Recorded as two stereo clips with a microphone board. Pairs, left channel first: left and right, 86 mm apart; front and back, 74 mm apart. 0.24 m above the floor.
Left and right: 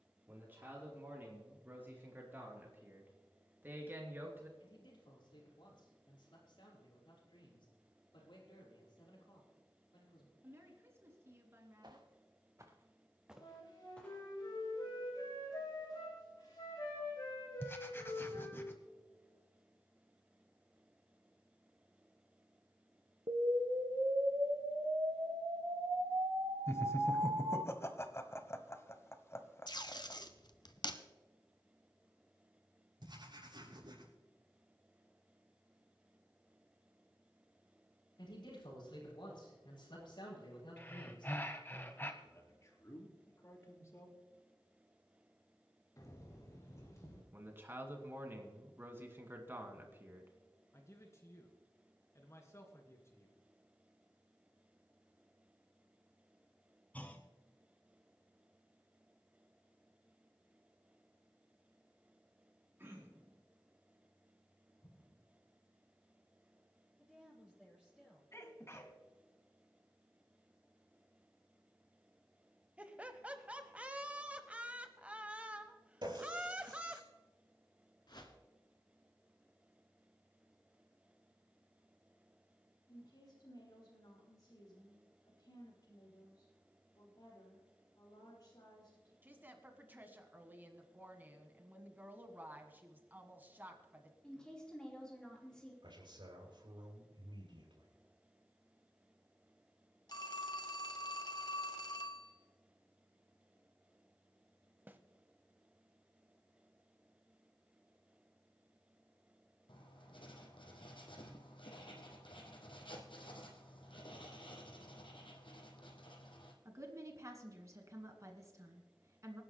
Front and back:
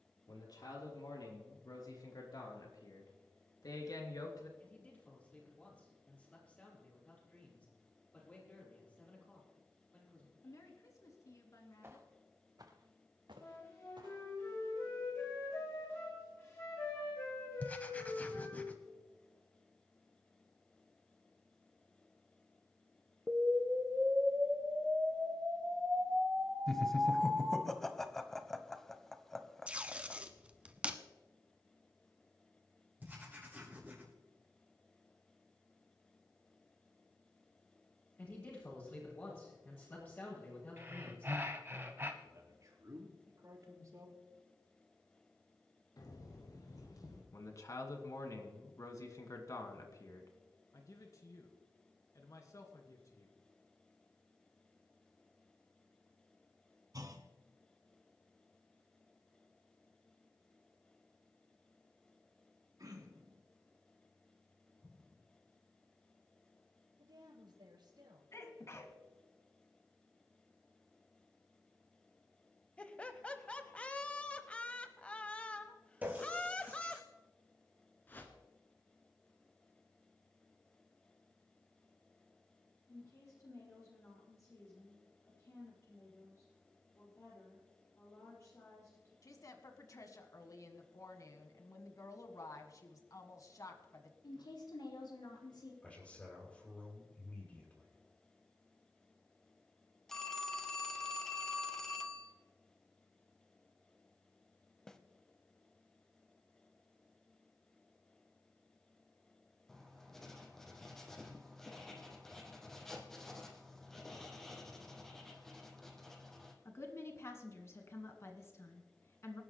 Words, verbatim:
When the child of morning, rosy-fingered dawn, appeared, they again yoked the— And he did fall asleep at once, and slept soundly without dreams, but waked early at seven o'clock, when it was— A Merry Christmas to you, Bun Rabbit. And he did fall asleep at once, and slept soundly without dreams. Will that be true? He cried to himself. When the child of morning, rosy-fingered dawn, appeared, I give it to you, and myself I give to you. Who's there still? In case tomatoes are not in season, a can of tomatoes, or better, a large-sized... She sent for Patricia early in the forenoon, and when the girl arrived, she was almost shocked by the... In case tomatoes are not in season... I shall set out for Rome immediately. A good many passengers had come up by this time, and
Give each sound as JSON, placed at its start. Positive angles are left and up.
{"t": 0.3, "sound": "a man speaking", "azimuth_deg": -25, "distance_m": 5.0}
{"t": 4.6, "sound": "a man speaking", "azimuth_deg": 75, "distance_m": 5.0}
{"t": 10.4, "sound": "a woman speaking", "azimuth_deg": -35, "distance_m": 3.0}
{"t": 11.8, "sound": "footsteps", "azimuth_deg": -120, "distance_m": 2.5}
{"t": 13.4, "sound": "a flute", "azimuth_deg": 55, "distance_m": 7.0}
{"t": 17.6, "sound": "writing", "azimuth_deg": 55, "distance_m": 1.2}
{"t": 23.3, "sound": "an explosion", "azimuth_deg": -105, "distance_m": 1.0}
{"t": 26.7, "sound": "laughter", "azimuth_deg": 85, "distance_m": 1.0}
{"t": 29.7, "sound": "tape being pulled", "azimuth_deg": 110, "distance_m": 0.9}
{"t": 33.0, "sound": "writing", "azimuth_deg": -110, "distance_m": 6.0}
{"t": 38.2, "sound": "a man speaking", "azimuth_deg": 65, "distance_m": 7.0}
{"t": 40.8, "sound": "breathing", "azimuth_deg": 145, "distance_m": 1.4}
{"t": 42.2, "sound": "a man speaking", "azimuth_deg": 140, "distance_m": 4.0}
{"t": 46.0, "sound": "footsteps", "azimuth_deg": 40, "distance_m": 3.0}
{"t": 47.3, "sound": "a man speaking", "azimuth_deg": -30, "distance_m": 2.0}
{"t": 50.7, "sound": "a man speaking", "azimuth_deg": 40, "distance_m": 2.5}
{"t": 56.9, "sound": "a clunk", "azimuth_deg": 160, "distance_m": 1.1}
{"t": 62.8, "sound": "throat clearing", "azimuth_deg": -150, "distance_m": 3.5}
{"t": 64.8, "sound": "an explosion", "azimuth_deg": 70, "distance_m": 5.5}
{"t": 67.0, "sound": "a woman speaking", "azimuth_deg": -175, "distance_m": 6.0}
{"t": 68.3, "sound": "a sneeze", "azimuth_deg": 45, "distance_m": 2.5}
{"t": 72.8, "sound": "laughter", "azimuth_deg": -45, "distance_m": 1.1}
{"t": 76.0, "sound": "a running tap", "azimuth_deg": -110, "distance_m": 4.0}
{"t": 78.1, "sound": "a whoosh", "azimuth_deg": 65, "distance_m": 1.6}
{"t": 82.9, "sound": "a woman speaking", "azimuth_deg": 50, "distance_m": 6.0}
{"t": 89.2, "sound": "a woman speaking", "azimuth_deg": -25, "distance_m": 1.7}
{"t": 94.2, "sound": "a woman speaking", "azimuth_deg": 10, "distance_m": 4.5}
{"t": 95.8, "sound": "a man speaking", "azimuth_deg": -70, "distance_m": 6.0}
{"t": 100.1, "sound": "a phone ringing", "azimuth_deg": 85, "distance_m": 1.6}
{"t": 104.9, "sound": "a snare drum", "azimuth_deg": -70, "distance_m": 0.8}
{"t": 109.7, "sound": "writing", "azimuth_deg": 85, "distance_m": 1.9}
{"t": 116.7, "sound": "a woman speaking", "azimuth_deg": -45, "distance_m": 2.0}